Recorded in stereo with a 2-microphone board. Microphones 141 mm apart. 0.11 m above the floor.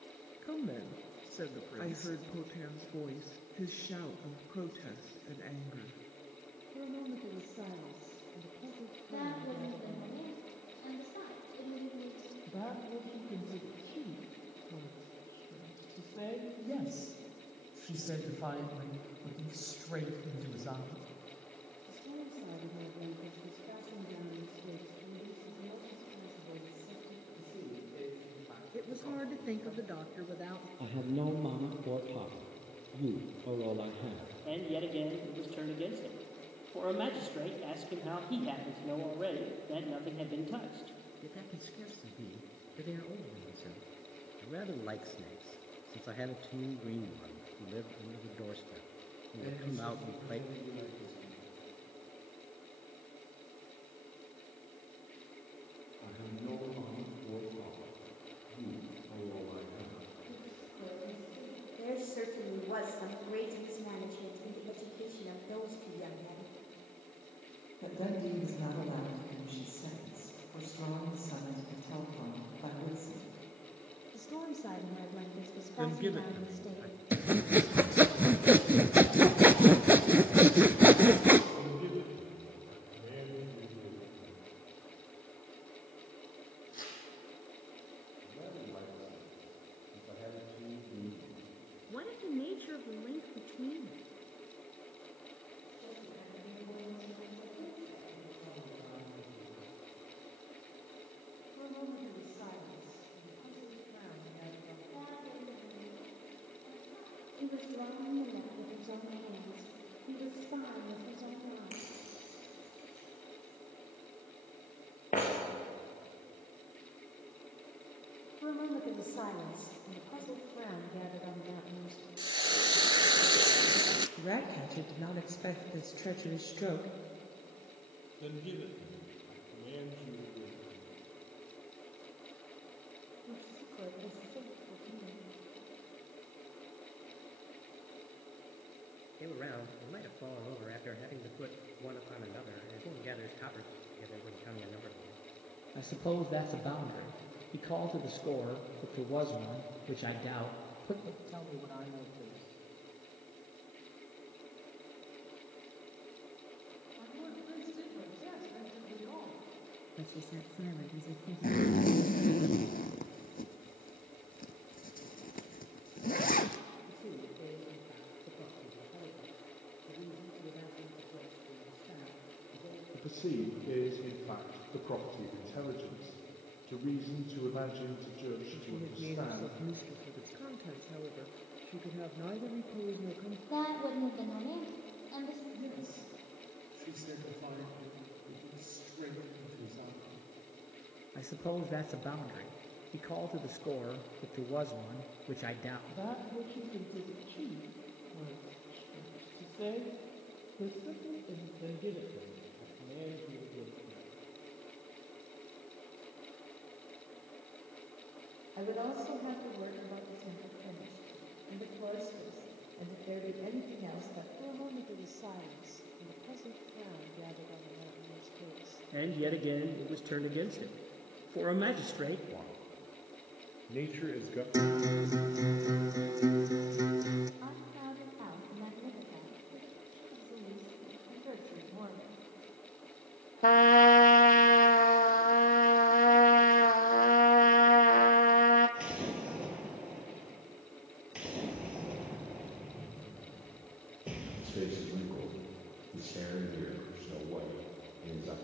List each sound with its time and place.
0.4 s a woman speaking: 15° left (ahead or behind), 1.1 m
1.8 s a woman speaking: 15° left (ahead or behind), 1.4 m
6.7 s a woman speaking: 25° right (ahead or behind), 1.7 m
9.1 s a woman speaking: 75° left (ahead or behind), 4.5 m
12.5 s a woman speaking: 20° left (ahead or behind), 3.5 m
16.6 s a woman speaking: 5° left (ahead or behind), 4 m
21.9 s a woman speaking: 70° right (ahead or behind), 4 m
27.3 s a man speaking: 10° left (ahead or behind), 8 m
28.7 s a woman speaking: 10° right (ahead or behind), 1.5 m
30.8 s a man speaking: 45° right (ahead or behind), 2.5 m
34.4 s a man speaking: 5° right (ahead or behind), 3.5 m
41.2 s a man speaking: 10° left (ahead or behind), 1.8 m
44.4 s a man speaking: 5° left (ahead or behind), 1.2 m
49.4 s a man speaking: 75° left (ahead or behind), 5.5 m
56.0 s a man speaking: 40° left (ahead or behind), 7 m
60.3 s a woman speaking: 40° left (ahead or behind), 7.5 m
61.8 s a woman speaking: 80° left, 5.5 m
67.8 s a woman speaking: 40° left (ahead or behind), 7 m
74.1 s a woman speaking: 25° left (ahead or behind), 4.5 m
75.8 s a man speaking: 15° right (ahead or behind), 1.3 m
77.1 s sawing: 15° right (ahead or behind), 0.7 m
81.5 s a man speaking: 40° right (ahead or behind), 8.5 m
86.7 s tearing paper: 70° left (ahead or behind), 5 m
88.2 s a man speaking: 15° left (ahead or behind), 5 m
91.9 s a woman speaking: 10° left (ahead or behind), 1.5 m
95.6 s a woman speaking: 55° left (ahead or behind), 10 m
98.1 s a woman speaking: 45° left (ahead or behind), 9 m
101.5 s a woman speaking: 65° left (ahead or behind), 8 m
104.9 s a woman speaking: 25° left (ahead or behind), 7 m
107.4 s a woman speaking: 65° right (ahead or behind), 4.5 m
111.7 s keys jangling: 65° left (ahead or behind), 6 m
118.4 s a woman speaking: 35° left (ahead or behind), 5 m
122.2 s frying: 35° right (ahead or behind), 0.5 m
124.2 s a woman speaking: 25° left (ahead or behind), 2.5 m
128.2 s a man speaking: 45° left (ahead or behind), 3.5 m
133.3 s a woman speaking: 15° right (ahead or behind), 4 m
139.2 s a man speaking: 20° left (ahead or behind), 1.7 m
145.8 s a man speaking: 35° left (ahead or behind), 2 m
151.0 s a woman speaking: centre (ahead or behind), 3.5 m
157.0 s a woman speaking: 5° left (ahead or behind), 6.5 m
160.0 s a woman speaking: 15° left (ahead or behind), 1.3 m
161.4 s a zipper: 80° left, 0.9 m
166.8 s a man speaking: 25° left (ahead or behind), 2.5 m
172.9 s a man speaking: 60° left (ahead or behind), 3.5 m
178.5 s a woman speaking: 15° right (ahead or behind), 1.6 m
183.5 s a woman speaking: 25° left (ahead or behind), 4 m
185.5 s a woman speaking: 75° right (ahead or behind), 6 m
191.2 s a man speaking: 20° left (ahead or behind), 1.3 m
195.9 s a woman speaking: 15° left (ahead or behind), 3.5 m
201.6 s a man speaking: 20° right (ahead or behind), 2.5 m
208.6 s a woman speaking: 45° right (ahead or behind), 6 m
214.4 s a woman speaking: 25° right (ahead or behind), 2 m
218.9 s a man speaking: 30° right (ahead or behind), 1.5 m
222.3 s a man speaking: 10° left (ahead or behind), 2 m
224.5 s a guitar: 25° right (ahead or behind), 0.7 m
227.4 s a woman speaking: 30° right (ahead or behind), 5 m
233.4 s a trumpet: 75° left (ahead or behind), 0.8 m
238.8 s an explosion: 10° right (ahead or behind), 2.0 m
244.4 s a man speaking: 15° right (ahead or behind), 5 m